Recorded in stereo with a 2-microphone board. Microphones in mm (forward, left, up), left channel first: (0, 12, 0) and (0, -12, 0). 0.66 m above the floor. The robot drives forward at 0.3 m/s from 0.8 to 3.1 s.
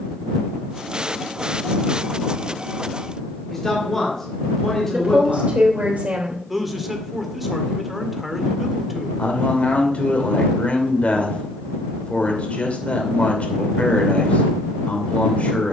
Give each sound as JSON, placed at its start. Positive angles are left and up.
{"t": 3.5, "sound": "a man speaking", "side_deg": 15, "distance_m": 2.5}
{"t": 4.9, "sound": "a woman speaking", "side_deg": -70, "distance_m": 3.0}
{"t": 6.5, "sound": "a man speaking", "side_deg": -5, "distance_m": 1.7}
{"t": 9.2, "sound": "a man speaking", "side_deg": 60, "distance_m": 2.5}